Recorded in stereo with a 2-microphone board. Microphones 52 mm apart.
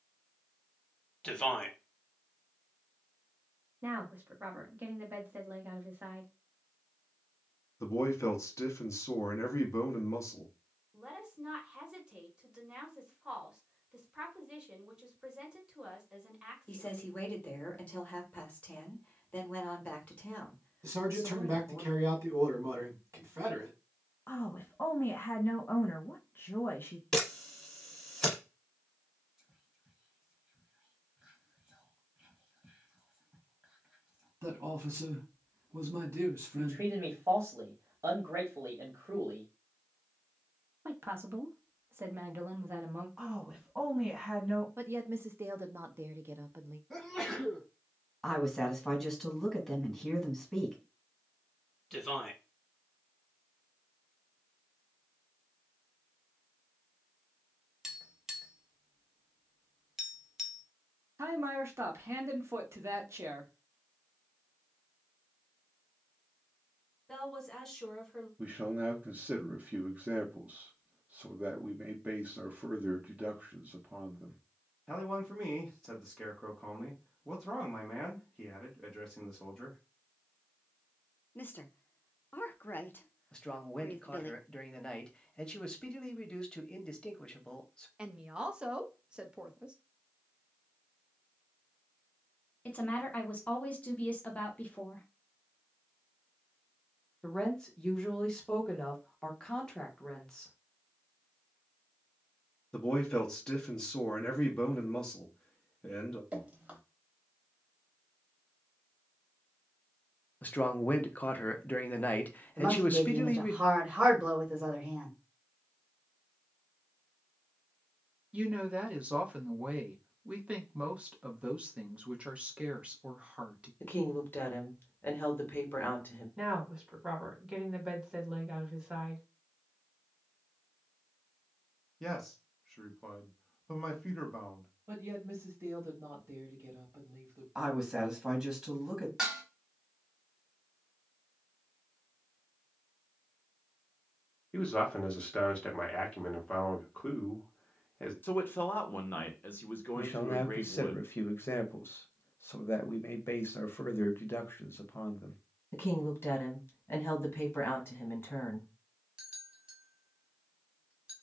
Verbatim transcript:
Divine. Now, whispered Robert, getting the bedstead leg out of his side. The boy felt stiff and sore in every bone and muscle. Let us not hesitate to denounce as false this proposition which is presented to us as an axiom. He says he waited there until half past ten, then went on back to town. The sergeant turned back to carry out the order, muttering, "Confederate." Oh, if only it had no owner. What joy she... That officer was my dearest friend. He treated me falsely, ungratefully, and cruelly. Quite possible, said Magdalen without a mump. Oh, if only it had no... But yet Missus Dale did not dare to get up and leave. I was satisfied just to look at them and hear them speak. Divine. Tie Meyer, stop hand and foot to that chair. Belle was as sure of her... We shall now consider a few examples, so that we may base our further deductions upon them. "Tally one for me," said the Scarecrow calmly. "What's wrong, my man?" he added, addressing the soldier. "Mister Arkwright." A strong wind caught her during the night, and she was speedily reduced to indistinguishable... "And me also," said Porthos. "It's a matter I was always dubious about before." "The rents usually spoken of are contract rents." The boy felt stiff and sore in every bone and muscle, and... A strong wind caught her during the night, and she was speedily... a hard, hard blow with his other hand. "You know, that is often the way. We think most of those things which are scarce or hard to..." The king looked at him and held the paper out to him. Now, whispered Robert, getting the bedstead leg out of his side. "Yes," she replied, "but my feet are bound." But yet Missus Dale did not dare to get up and leave the... I was satisfied just to look at... He was often as astonished at my acumen in following a clue as... So it fell out one night as he was going through a great wood... We shall now consider a few examples, so that we may base our further deductions upon them. The king looked at him and held the paper out to him in turn.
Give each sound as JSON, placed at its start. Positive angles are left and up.
{"t": 1.2, "sound": "a man speaking", "side_deg": 15, "distance_m": 0.8}
{"t": 3.8, "sound": "a woman speaking", "side_deg": -40, "distance_m": 0.9}
{"t": 7.8, "sound": "a man speaking", "side_deg": 75, "distance_m": 0.8}
{"t": 10.9, "sound": "a woman speaking", "side_deg": -15, "distance_m": 1.2}
{"t": 16.7, "sound": "a woman speaking", "side_deg": 25, "distance_m": 1.1}
{"t": 20.8, "sound": "a man speaking", "side_deg": -75, "distance_m": 1.2}
{"t": 24.3, "sound": "a woman speaking", "side_deg": 45, "distance_m": 0.8}
{"t": 27.1, "sound": "a camera shutter", "side_deg": 5, "distance_m": 1.3}
{"t": 29.4, "sound": "whispering", "side_deg": -15, "distance_m": 0.8}
{"t": 34.4, "sound": "a man speaking", "side_deg": -55, "distance_m": 1.5}
{"t": 36.5, "sound": "a man speaking", "side_deg": -75, "distance_m": 1.2}
{"t": 40.9, "sound": "a woman speaking", "side_deg": -50, "distance_m": 0.7}
{"t": 43.2, "sound": "a woman speaking", "side_deg": -10, "distance_m": 1.5}
{"t": 44.8, "sound": "a woman speaking", "side_deg": -50, "distance_m": 0.5}
{"t": 46.9, "sound": "a sneeze", "side_deg": 0, "distance_m": 1.3}
{"t": 48.2, "sound": "a woman speaking", "side_deg": -5, "distance_m": 1.2}
{"t": 51.9, "sound": "a man speaking", "side_deg": 5, "distance_m": 1.2}
{"t": 57.8, "sound": "tapping", "side_deg": -10, "distance_m": 0.6}
{"t": 61.2, "sound": "a man speaking", "side_deg": -65, "distance_m": 0.8}
{"t": 67.1, "sound": "a woman speaking", "side_deg": 5, "distance_m": 1.0}
{"t": 68.4, "sound": "a man speaking", "side_deg": -25, "distance_m": 0.6}
{"t": 74.9, "sound": "a man speaking", "side_deg": 0, "distance_m": 0.9}
{"t": 81.3, "sound": "a woman speaking", "side_deg": 40, "distance_m": 0.5}
{"t": 83.3, "sound": "a man speaking", "side_deg": 15, "distance_m": 0.7}
{"t": 88.0, "sound": "a woman speaking", "side_deg": -20, "distance_m": 0.6}
{"t": 92.7, "sound": "a woman speaking", "side_deg": 25, "distance_m": 0.6}
{"t": 97.2, "sound": "a woman speaking", "side_deg": 15, "distance_m": 0.8}
{"t": 102.7, "sound": "a man speaking", "side_deg": 15, "distance_m": 0.7}
{"t": 106.3, "sound": "dripping", "side_deg": -25, "distance_m": 0.8}
{"t": 110.4, "sound": "a man speaking", "side_deg": 35, "distance_m": 0.6}
{"t": 112.6, "sound": "a woman speaking", "side_deg": -15, "distance_m": 1.2}
{"t": 118.3, "sound": "a woman speaking", "side_deg": -25, "distance_m": 0.7}
{"t": 123.8, "sound": "a woman speaking", "side_deg": 40, "distance_m": 0.9}
{"t": 126.4, "sound": "a woman speaking", "side_deg": -20, "distance_m": 1.3}
{"t": 132.0, "sound": "a man speaking", "side_deg": 5, "distance_m": 0.8}
{"t": 134.9, "sound": "a woman speaking", "side_deg": -60, "distance_m": 1.3}
{"t": 137.6, "sound": "a woman speaking", "side_deg": -10, "distance_m": 1.5}
{"t": 139.2, "sound": "dishes clattering", "side_deg": -10, "distance_m": 1.4}
{"t": 144.5, "sound": "a man speaking", "side_deg": 20, "distance_m": 0.8}
{"t": 148.2, "sound": "a man speaking", "side_deg": 40, "distance_m": 0.7}
{"t": 149.9, "sound": "a man speaking", "side_deg": 50, "distance_m": 0.6}
{"t": 155.7, "sound": "a woman speaking", "side_deg": 45, "distance_m": 1.3}
{"t": 159.2, "sound": "a bell", "side_deg": -20, "distance_m": 1.3}